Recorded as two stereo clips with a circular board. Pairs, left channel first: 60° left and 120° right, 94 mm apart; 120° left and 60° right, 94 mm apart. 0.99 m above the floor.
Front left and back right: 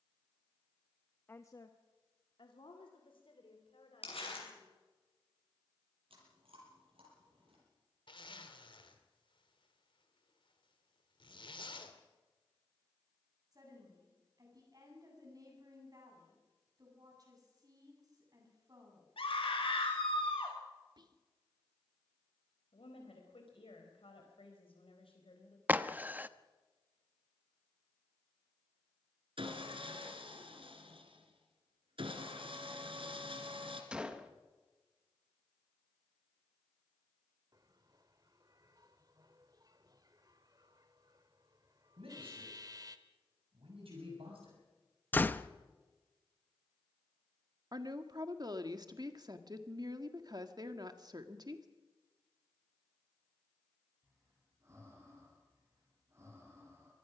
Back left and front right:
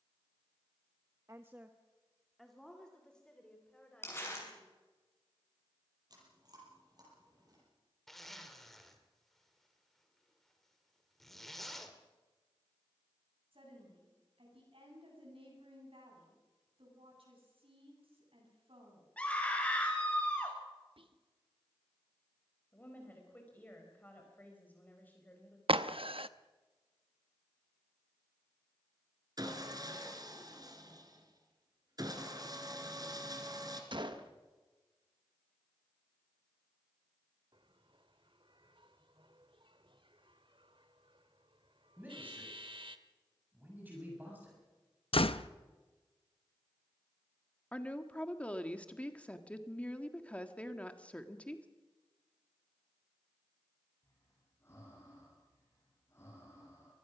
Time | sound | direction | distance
1.3 | a woman speaking | 5° right | 0.9 m
4.0 | crumpling | 55° left | 7 m
6.1 | chewing | 105° right | 8.5 m
8.1 | a zipper | 35° left | 2.5 m
13.5 | a woman speaking | 70° right | 8.5 m
19.2 | a scream | 45° left | 6 m
21.0 | whispering | 80° right | 1.7 m
22.7 | a woman speaking | 50° left | 4 m
25.7 | a crack | 50° right | 0.7 m
29.4 | sawing | 105° right | 3 m
33.9 | a gunshot | 40° right | 1.5 m
37.5 | a bell | 75° right | 1.3 m
42.0 | a man speaking | 130° right | 6.5 m
45.1 | a door slam | 130° left | 0.7 m
47.7 | a woman speaking | 165° right | 1.7 m
54.0 | breathing | straight behind | 9.5 m